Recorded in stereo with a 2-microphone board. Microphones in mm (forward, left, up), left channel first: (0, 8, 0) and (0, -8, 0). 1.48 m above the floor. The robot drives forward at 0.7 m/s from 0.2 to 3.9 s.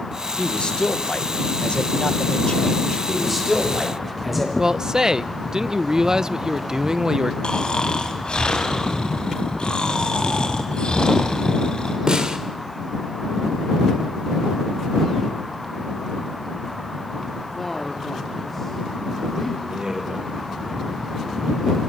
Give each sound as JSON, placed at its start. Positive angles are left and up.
{"t": 0.4, "sound": "a man speaking", "side_deg": 65, "distance_m": 2.0}
{"t": 3.1, "sound": "a man speaking", "side_deg": -5, "distance_m": 7.0}
{"t": 4.6, "sound": "a man speaking", "side_deg": -40, "distance_m": 0.7}
{"t": 7.4, "sound": "snoring", "side_deg": 75, "distance_m": 3.5}
{"t": 12.1, "sound": "a snare drum", "side_deg": -55, "distance_m": 2.0}
{"t": 17.5, "sound": "a man speaking", "side_deg": 20, "distance_m": 3.0}
{"t": 19.6, "sound": "a man speaking", "side_deg": -65, "distance_m": 4.0}